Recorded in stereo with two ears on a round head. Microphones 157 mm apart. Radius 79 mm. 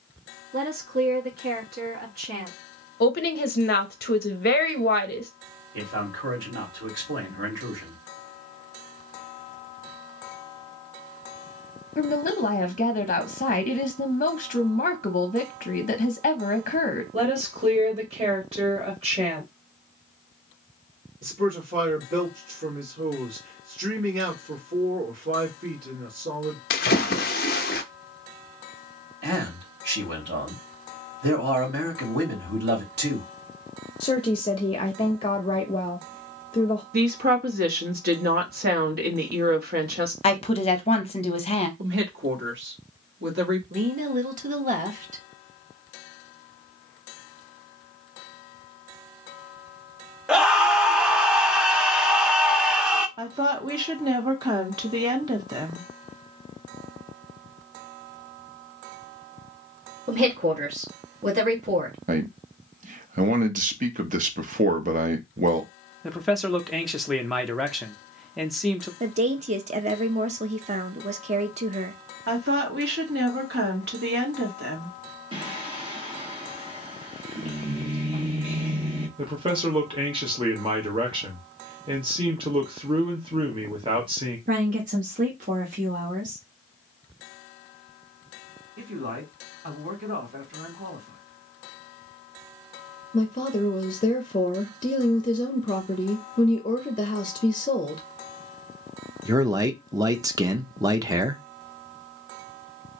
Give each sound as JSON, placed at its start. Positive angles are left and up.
{"t": 0.5, "sound": "a woman speaking", "side_deg": -55, "distance_m": 1.6}
{"t": 3.0, "sound": "a woman speaking", "side_deg": 55, "distance_m": 0.7}
{"t": 5.7, "sound": "a man speaking", "side_deg": -80, "distance_m": 2.0}
{"t": 12.0, "sound": "a woman speaking", "side_deg": 45, "distance_m": 0.6}
{"t": 17.1, "sound": "a woman speaking", "side_deg": -35, "distance_m": 1.4}
{"t": 21.2, "sound": "a man speaking", "side_deg": -60, "distance_m": 2.0}
{"t": 26.7, "sound": "a splash", "side_deg": 55, "distance_m": 0.5}
{"t": 29.2, "sound": "a man speaking", "side_deg": -65, "distance_m": 2.0}
{"t": 34.0, "sound": "a woman speaking", "side_deg": 30, "distance_m": 0.6}
{"t": 36.9, "sound": "a woman speaking", "side_deg": -55, "distance_m": 1.1}
{"t": 40.2, "sound": "a woman speaking", "side_deg": 35, "distance_m": 0.7}
{"t": 41.8, "sound": "a woman speaking", "side_deg": -75, "distance_m": 1.4}
{"t": 43.7, "sound": "a woman speaking", "side_deg": -45, "distance_m": 1.1}
{"t": 50.3, "sound": "a scream", "side_deg": -5, "distance_m": 0.6}
{"t": 53.2, "sound": "a woman speaking", "side_deg": -25, "distance_m": 0.8}
{"t": 60.1, "sound": "a woman speaking", "side_deg": -40, "distance_m": 1.7}
{"t": 62.1, "sound": "a man speaking", "side_deg": -45, "distance_m": 0.6}
{"t": 66.0, "sound": "a man speaking", "side_deg": 0, "distance_m": 0.5}
{"t": 69.0, "sound": "a woman speaking", "side_deg": -40, "distance_m": 0.6}
{"t": 72.3, "sound": "a woman speaking", "side_deg": -60, "distance_m": 1.6}
{"t": 75.3, "sound": "singing", "side_deg": -30, "distance_m": 1.0}
{"t": 79.2, "sound": "a man speaking", "side_deg": -30, "distance_m": 1.1}
{"t": 84.5, "sound": "a woman speaking", "side_deg": -45, "distance_m": 1.1}
{"t": 88.8, "sound": "a man speaking", "side_deg": -45, "distance_m": 2.5}
{"t": 93.1, "sound": "a woman speaking", "side_deg": 25, "distance_m": 0.6}
{"t": 99.2, "sound": "a man speaking", "side_deg": -20, "distance_m": 0.5}